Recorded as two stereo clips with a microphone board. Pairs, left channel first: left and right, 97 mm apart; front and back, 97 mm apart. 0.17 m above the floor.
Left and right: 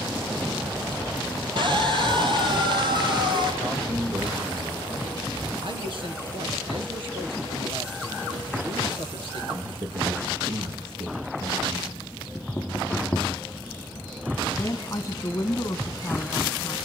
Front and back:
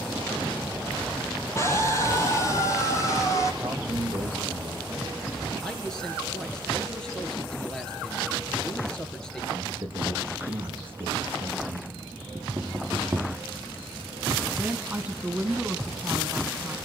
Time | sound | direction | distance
1.6 | a scream | 60° right | 4 m
3.6 | a man speaking | 135° right | 8 m
5.6 | a man speaking | 80° right | 3 m
9.5 | a man speaking | 110° right | 8.5 m
12.3 | knocking | 150° left | 1.1 m
14.6 | a woman speaking | 115° left | 1.6 m